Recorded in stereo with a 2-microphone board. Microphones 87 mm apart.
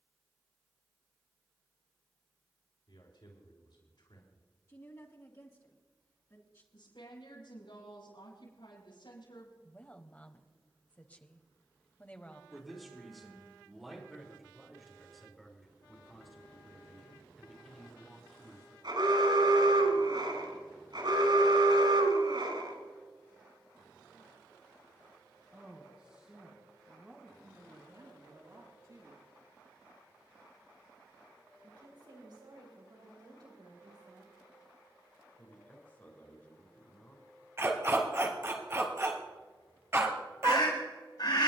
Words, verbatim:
The artillery was in Trenton. She knew nothing against him, but... The Spaniards and Gauls occupied the center... Well, Mama, said she, when they were all... For this reason, light... Very much obliged to her, said Bernard, with constant clarity, and beginning to walk through... Oh, sir, I wonder if you were running a lot, too. I can't say I'm sorry for what I did to her, he said. For the exile I did, you know?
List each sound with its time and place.
2.9 s a man speaking: 70° left (ahead or behind), 4 m
4.7 s a woman speaking: 40° left (ahead or behind), 1.7 m
6.7 s a woman speaking: 75° left (ahead or behind), 7.5 m
9.6 s a woman speaking: 20° left (ahead or behind), 1.0 m
12.5 s a man speaking: centre (ahead or behind), 5 m
14.1 s a man speaking: centre (ahead or behind), 4 m
18.8 s an alarm: 65° right (ahead or behind), 5 m
25.5 s a woman speaking: 15° right (ahead or behind), 1.9 m
27.4 s a woman speaking: 70° right (ahead or behind), 3 m
31.6 s a woman speaking: 65° right (ahead or behind), 6.5 m
35.4 s a man speaking: 25° left (ahead or behind), 4.5 m
37.6 s a dog barking: 30° right (ahead or behind), 1.9 m
40.4 s a scream: 65° left (ahead or behind), 4 m